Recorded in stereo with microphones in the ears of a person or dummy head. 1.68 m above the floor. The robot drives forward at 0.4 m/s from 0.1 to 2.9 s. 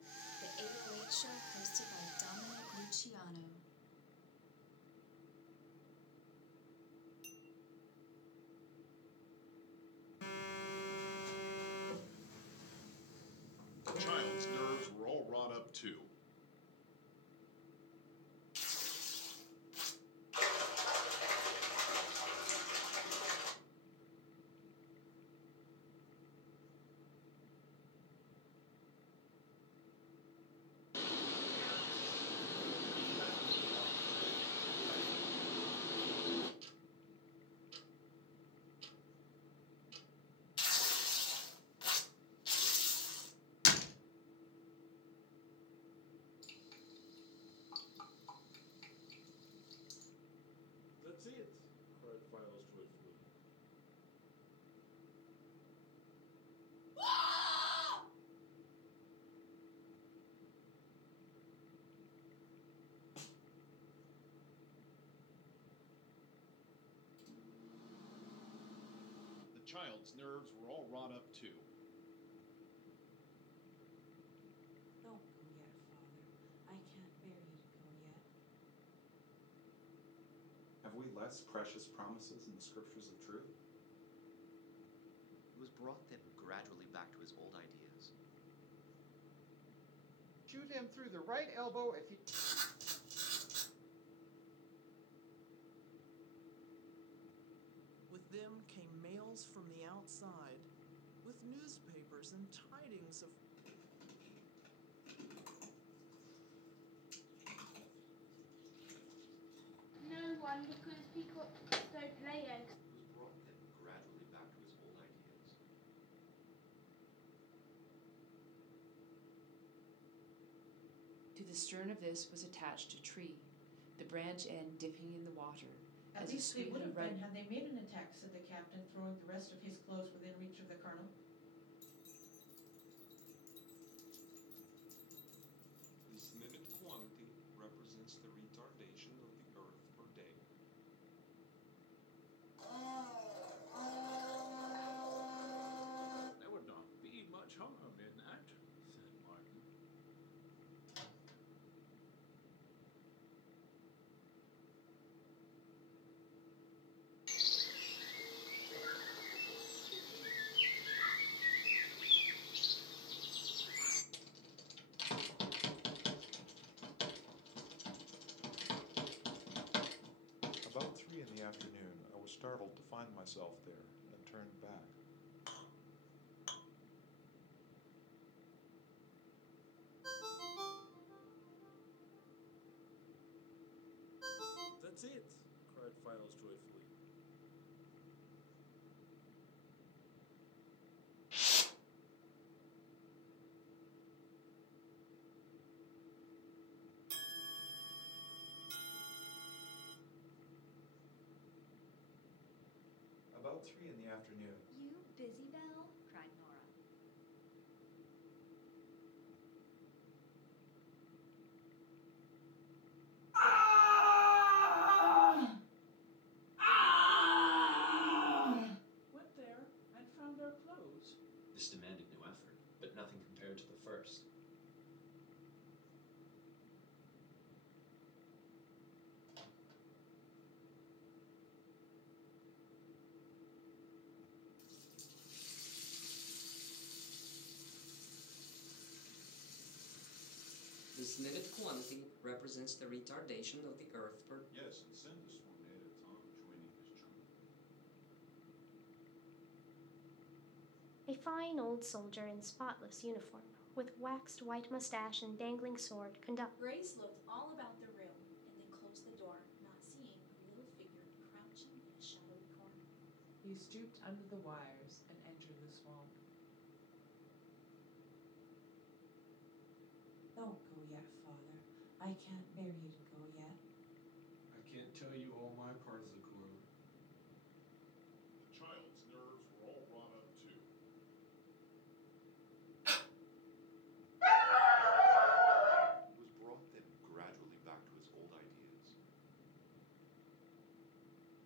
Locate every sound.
0.4 s a woman speaking: 50° left (ahead or behind), 1.3 m; by 3.6 s 80° left, 1.0 m
7.2 s a bell: centre (ahead or behind), 1.7 m
10.2 s a phone buzzing: 55° left (ahead or behind), 1.4 m
13.9 s a man speaking: 70° left (ahead or behind), 1.1 m
18.6 s tearing paper: 40° left (ahead or behind), 1.7 m
20.3 s a splash: 40° left (ahead or behind), 1.6 m
30.9 s a bird: 15° left (ahead or behind), 0.9 m
36.6 s ticking: 30° right (ahead or behind), 1.6 m
40.6 s tearing paper: 30° left (ahead or behind), 1.7 m
43.6 s a door slam: 55° left (ahead or behind), 1.0 m
46.4 s dripping: 30° left (ahead or behind), 2.5 m
51.0 s a man speaking: 60° left (ahead or behind), 1.8 m
57.0 s a scream: 30° left (ahead or behind), 2.5 m
63.2 s a snare drum: 35° left (ahead or behind), 0.8 m
67.2 s a microwave: 60° left (ahead or behind), 3.5 m
69.5 s a man speaking: 5° left (ahead or behind), 0.8 m
75.0 s a woman speaking: 5° right (ahead or behind), 2 m
80.8 s a man speaking: 30° left (ahead or behind), 2.5 m
85.5 s a man speaking: 75° left (ahead or behind), 0.7 m
90.5 s a woman speaking: 20° right (ahead or behind), 0.8 m
92.3 s writing: 40° right (ahead or behind), 2 m
98.1 s a woman speaking: 85° right, 0.6 m
103.6 s chewing: 45° left (ahead or behind), 3.5 m
109.9 s a child speaking: 5° left (ahead or behind), 0.9 m
112.9 s a man speaking: 60° left (ahead or behind), 3.5 m
121.4 s a woman speaking: 45° right (ahead or behind), 0.8 m
126.1 s a woman speaking: 45° left (ahead or behind), 3.5 m
131.8 s keys jangling: 75° left (ahead or behind), 2.5 m
136.1 s a man speaking: centre (ahead or behind), 1.6 m
142.6 s a blender: 30° left (ahead or behind), 3.5 m
146.4 s a man speaking: 60° left (ahead or behind), 0.8 m
150.9 s a microwave: 65° left (ahead or behind), 1.9 m
157.3 s a bird: 25° left (ahead or behind), 0.6 m
164.1 s a rattle: 35° left (ahead or behind), 2.0 m
170.6 s a man speaking: 35° left (ahead or behind), 0.7 m
175.5 s a clink: 50° left (ahead or behind), 1.2 m
180.0 s a ringtone: centre (ahead or behind), 1.3 m
184.8 s a man speaking: 80° left, 0.6 m
191.3 s a whoosh: 40° left (ahead or behind), 1.3 m
197.1 s a bell: 45° right (ahead or behind), 2 m
203.3 s a man speaking: 55° left (ahead or behind), 3.5 m
204.7 s a woman speaking: 55° left (ahead or behind), 1.1 m
213.3 s a scream: 45° left (ahead or behind), 3.5 m
219.1 s a woman speaking: 20° left (ahead or behind), 1.3 m
221.5 s a man speaking: 15° left (ahead or behind), 2.5 m
229.3 s a microwave: 35° right (ahead or behind), 1.6 m
234.6 s a running tap: 55° left (ahead or behind), 1.6 m
240.9 s a man speaking: 60° left (ahead or behind), 2 m
244.5 s a man speaking: 10° left (ahead or behind), 2.5 m
251.1 s a woman speaking: centre (ahead or behind), 0.7 m
256.6 s a woman speaking: 65° left (ahead or behind), 3 m
263.4 s a woman speaking: 15° left (ahead or behind), 1.6 m
270.4 s a woman speaking: 15° left (ahead or behind), 3 m
274.5 s a man speaking: 45° left (ahead or behind), 3.5 m
278.4 s a man speaking: 35° left (ahead or behind), 3 m
282.9 s breathing: 5° right (ahead or behind), 1.3 m
284.2 s a dog barking: 45° left (ahead or behind), 3 m
286.1 s a man speaking: 45° right (ahead or behind), 1.2 m